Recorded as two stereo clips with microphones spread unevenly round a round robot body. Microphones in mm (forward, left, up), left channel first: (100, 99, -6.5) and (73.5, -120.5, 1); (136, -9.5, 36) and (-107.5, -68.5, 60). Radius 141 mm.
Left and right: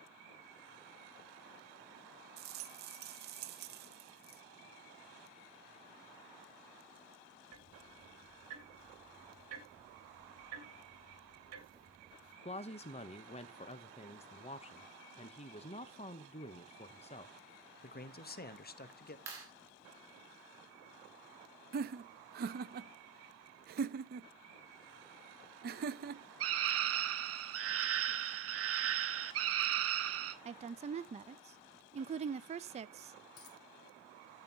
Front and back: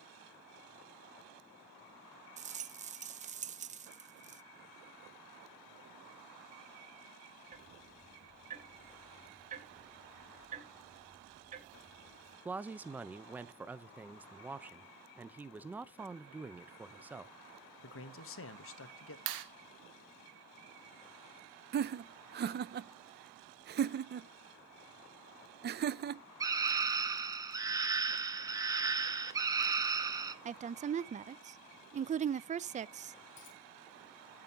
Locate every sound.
2.4 s a rattle: 110° right, 0.8 m
7.5 s ticking: 105° right, 2.5 m
12.4 s a woman speaking: 105° left, 0.7 m
17.8 s a man speaking: 40° left, 1.0 m
19.3 s a clap: 175° right, 2.0 m
21.7 s laughter: 125° right, 0.6 m
26.4 s a scream: 90° right, 1.7 m
30.4 s a woman speaking: 125° right, 0.5 m
33.4 s a dropped coin: 65° left, 2.5 m